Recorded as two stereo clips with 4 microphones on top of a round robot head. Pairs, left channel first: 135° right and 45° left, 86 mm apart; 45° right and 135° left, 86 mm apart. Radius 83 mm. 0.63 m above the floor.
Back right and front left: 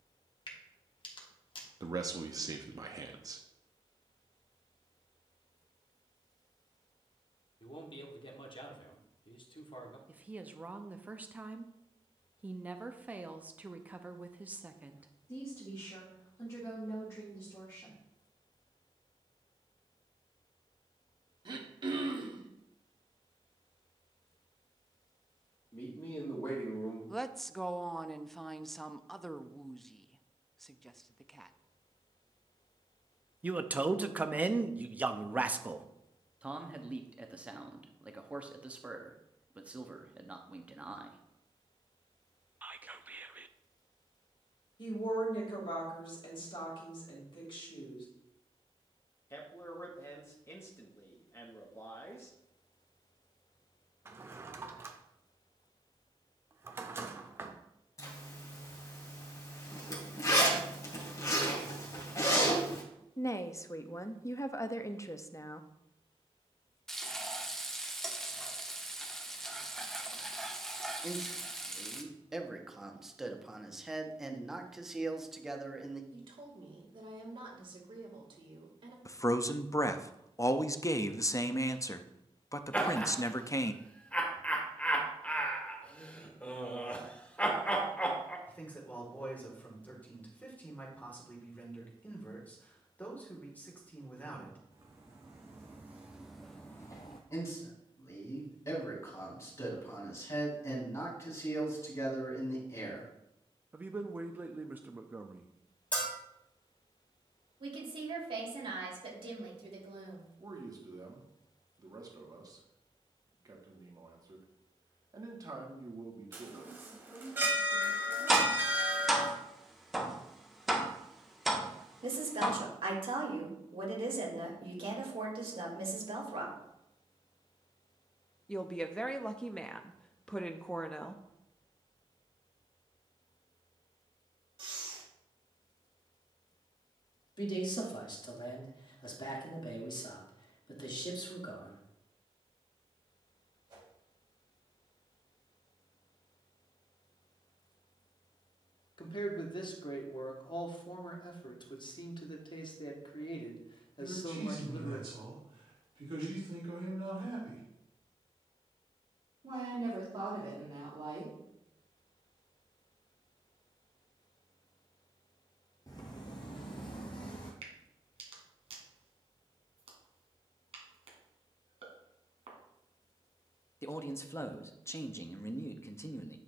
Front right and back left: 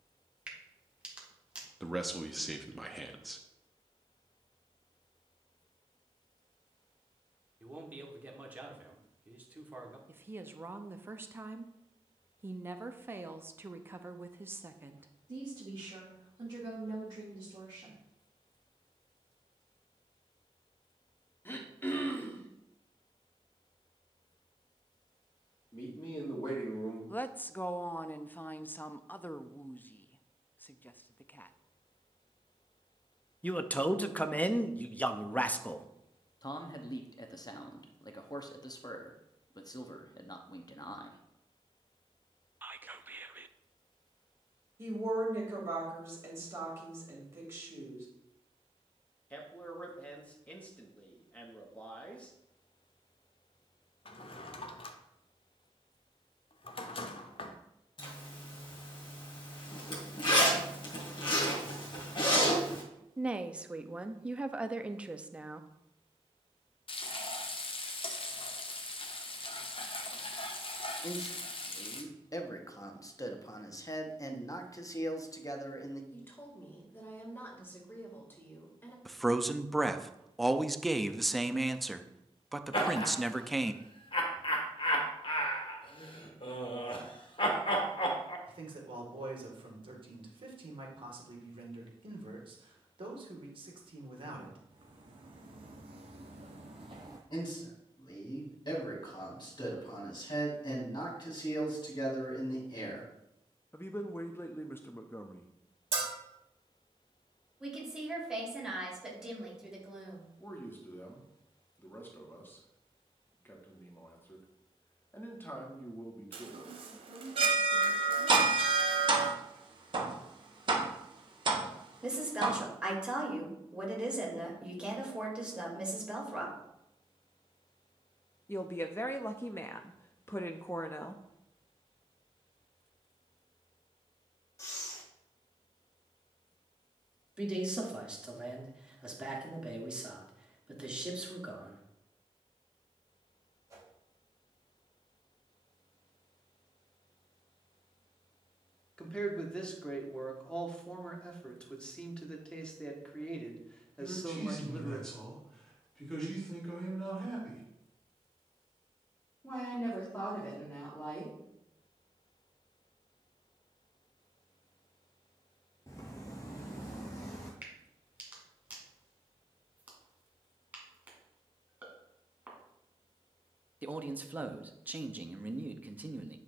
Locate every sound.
0.5 s a crack: 150° right, 1.7 m
1.8 s a man speaking: 45° left, 0.7 m
7.6 s a man speaking: 155° right, 1.4 m
10.1 s a woman speaking: 100° left, 0.7 m
15.3 s a woman speaking: 170° left, 2.5 m
21.4 s throat clearing: 20° left, 1.2 m
25.7 s a man speaking: 85° right, 1.7 m
27.1 s a woman speaking: 55° right, 0.5 m
33.4 s a man speaking: straight ahead, 0.7 m
36.4 s a man speaking: 25° right, 0.9 m
42.6 s whispering: 95° left, 0.6 m
44.8 s a woman speaking: 165° right, 2.5 m
49.3 s a man speaking: 110° right, 1.4 m
54.0 s a drawer: 20° right, 0.6 m
58.0 s a zipper: 80° right, 2 m
63.2 s a woman speaking: 155° right, 0.7 m
66.9 s frying: 50° right, 1.0 m
71.0 s a man speaking: 40° right, 1.1 m
76.1 s a woman speaking: 20° left, 2.5 m
79.0 s a man speaking: 135° right, 0.6 m
82.7 s laughter: 60° right, 1.8 m
88.5 s a man speaking: 150° left, 1.9 m
94.7 s footsteps: 100° left, 2 m; by 97.2 s 170° right, 0.9 m
97.3 s a man speaking: 85° right, 2.5 m
103.7 s a man speaking: 5° right, 0.6 m
105.9 s a bell: 150° left, 4 m
107.6 s a woman speaking: 55° left, 3.5 m
110.4 s a man speaking: 15° left, 1.5 m
116.3 s a chime: 115° left, 1.1 m
118.3 s tapping: 135° left, 1.6 m
122.0 s a woman speaking: 60° left, 2.5 m
128.5 s a woman speaking: 65° right, 0.6 m
134.6 s breathing: 15° left, 2.0 m
137.4 s a man speaking: 145° right, 2 m
143.7 s a whoosh: 85° left, 2.5 m
149.0 s a man speaking: 120° right, 1.5 m
154.0 s a man speaking: 40° left, 3 m
159.4 s a woman speaking: 30° left, 3 m
165.9 s footsteps: 95° right, 0.7 m; by 167.5 s 100° right, 1.9 m
167.6 s a crack: 60° left, 1.9 m
173.8 s a man speaking: 165° right, 0.8 m